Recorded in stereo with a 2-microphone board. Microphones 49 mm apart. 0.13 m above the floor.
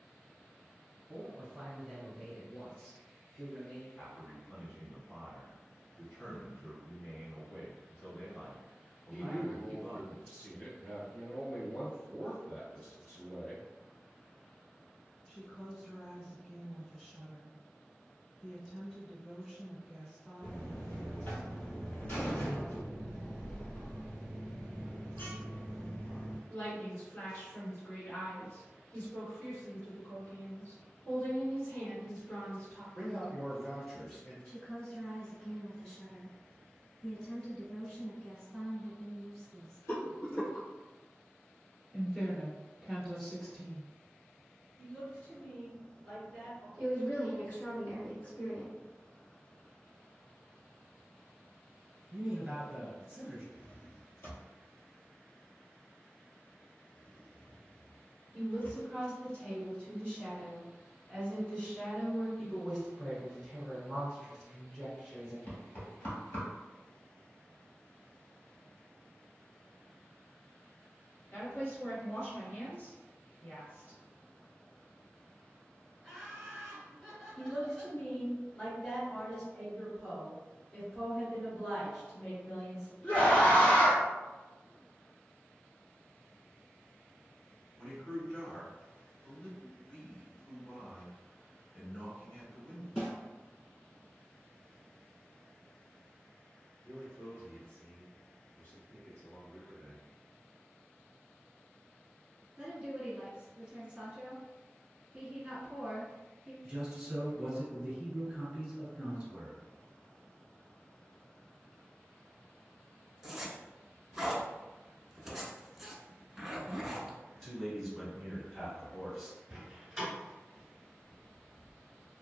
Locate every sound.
1.1 s a man speaking: 30° right (ahead or behind), 1.2 m; by 3.9 s 30° left (ahead or behind), 1.5 m
4.0 s a man speaking: 35° left (ahead or behind), 1.7 m
9.1 s a man speaking: 30° left (ahead or behind), 1.2 m
15.3 s a woman speaking: 10° left (ahead or behind), 1.1 m
20.4 s a buzzer: 45° left (ahead or behind), 0.9 m
26.5 s a woman speaking: 35° left (ahead or behind), 1.8 m
33.0 s a man speaking: 10° left (ahead or behind), 1.2 m
34.5 s a woman speaking: 15° left (ahead or behind), 1.0 m
39.9 s a rattle: 70° left (ahead or behind), 1.3 m
41.9 s a woman speaking: 5° left (ahead or behind), 1.1 m
44.8 s a woman speaking: 25° left (ahead or behind), 1.7 m
46.8 s a woman speaking: 40° left (ahead or behind), 1.5 m
52.1 s a man speaking: 15° right (ahead or behind), 1.4 m
53.5 s a drawer: 45° left (ahead or behind), 0.6 m
58.3 s a woman speaking: 20° left (ahead or behind), 1.6 m
62.4 s a woman speaking: 10° left (ahead or behind), 1.3 m
65.5 s knocking: 40° left (ahead or behind), 1.4 m
71.3 s a woman speaking: 55° left (ahead or behind), 2.0 m
76.0 s laughter: 10° left (ahead or behind), 1.5 m
77.4 s a woman speaking: 15° left (ahead or behind), 1.6 m
83.0 s a scream: 30° left (ahead or behind), 2.0 m
87.8 s a man speaking: 25° left (ahead or behind), 1.9 m
93.0 s a snare drum: 25° left (ahead or behind), 1.1 m
96.8 s a man speaking: 35° left (ahead or behind), 1.4 m
102.6 s a woman speaking: 20° right (ahead or behind), 1.0 m
106.6 s a man speaking: 5° right (ahead or behind), 1.2 m
113.2 s a zipper: 5° right (ahead or behind), 0.5 m
117.3 s a man speaking: 10° left (ahead or behind), 1.3 m
119.5 s a door slam: 10° right (ahead or behind), 1.0 m